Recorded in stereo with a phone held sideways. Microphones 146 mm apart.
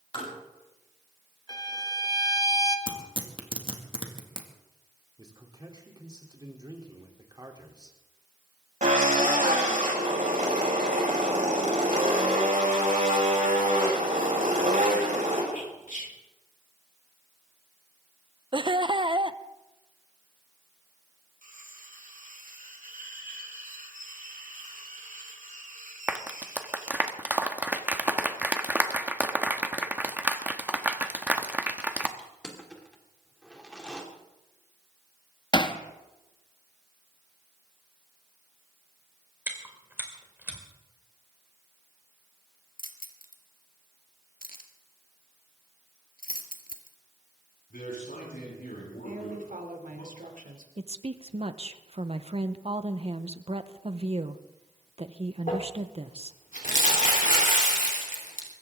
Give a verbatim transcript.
was coquetry consisted in drinking with the carters. Barely followed my instructions. It speaks much for my friend Aldenham's breadth of view that he understood this.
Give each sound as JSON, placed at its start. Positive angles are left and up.
{"t": 0.1, "sound": "tapping", "side_deg": 35, "distance_m": 9.0}
{"t": 1.5, "sound": "a violin", "side_deg": 25, "distance_m": 1.2}
{"t": 2.9, "sound": "tearing paper", "side_deg": -35, "distance_m": 1.8}
{"t": 5.2, "sound": "a man speaking", "side_deg": -30, "distance_m": 3.0}
{"t": 8.8, "sound": "a drill", "side_deg": -65, "distance_m": 5.5}
{"t": 15.5, "sound": "whispering", "side_deg": 65, "distance_m": 3.0}
{"t": 18.5, "sound": "laughter", "side_deg": -35, "distance_m": 0.6}
{"t": 21.4, "sound": "cutlery clinking", "side_deg": -70, "distance_m": 2.0}
{"t": 26.1, "sound": "a clap", "side_deg": -10, "distance_m": 1.1}
{"t": 32.2, "sound": "crushing", "side_deg": 5, "distance_m": 2.5}
{"t": 35.5, "sound": "hammering", "side_deg": 35, "distance_m": 0.9}
{"t": 39.5, "sound": "chewing", "side_deg": -15, "distance_m": 2.5}
{"t": 42.8, "sound": "keys jangling", "side_deg": 85, "distance_m": 1.7}
{"t": 47.7, "sound": "a man speaking", "side_deg": 85, "distance_m": 9.5}
{"t": 49.0, "sound": "a woman speaking", "side_deg": -70, "distance_m": 3.0}
{"t": 50.8, "sound": "a woman speaking", "side_deg": -45, "distance_m": 0.8}
{"t": 55.5, "sound": "crumpling", "side_deg": 65, "distance_m": 3.5}